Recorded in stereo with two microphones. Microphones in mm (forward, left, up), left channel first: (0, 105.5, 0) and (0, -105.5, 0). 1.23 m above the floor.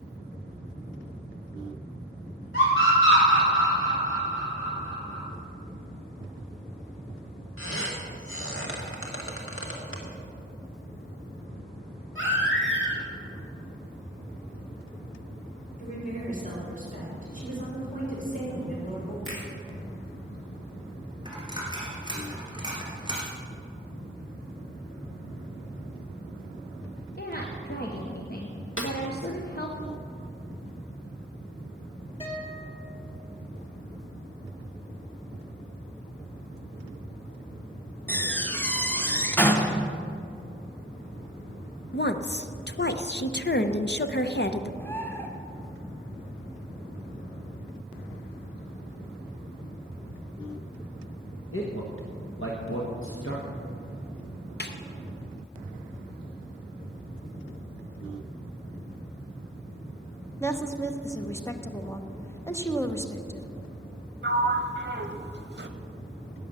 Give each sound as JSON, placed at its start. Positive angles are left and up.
{"t": 2.5, "sound": "a scream", "side_deg": 65, "distance_m": 4.5}
{"t": 7.6, "sound": "a squeak", "side_deg": 80, "distance_m": 1.9}
{"t": 12.2, "sound": "a baby crying", "side_deg": 70, "distance_m": 4.0}
{"t": 15.8, "sound": "a woman speaking", "side_deg": 40, "distance_m": 5.0}
{"t": 19.2, "sound": "a finger snap", "side_deg": 85, "distance_m": 4.5}
{"t": 21.2, "sound": "a dropped coin", "side_deg": -20, "distance_m": 2.5}
{"t": 27.2, "sound": "a woman speaking", "side_deg": 50, "distance_m": 1.0}
{"t": 28.8, "sound": "a snare drum", "side_deg": 80, "distance_m": 1.4}
{"t": 32.2, "sound": "a guitar", "side_deg": 20, "distance_m": 3.0}
{"t": 38.1, "sound": "a door slam", "side_deg": 10, "distance_m": 0.9}
{"t": 41.9, "sound": "a woman speaking", "side_deg": 55, "distance_m": 0.6}
{"t": 44.8, "sound": "a bird", "side_deg": 10, "distance_m": 1.3}
{"t": 51.5, "sound": "a man speaking", "side_deg": 80, "distance_m": 1.3}
{"t": 54.6, "sound": "a snare drum", "side_deg": 55, "distance_m": 0.8}
{"t": 60.4, "sound": "a woman speaking", "side_deg": 15, "distance_m": 0.8}
{"t": 64.2, "sound": "a sliding door", "side_deg": -55, "distance_m": 0.7}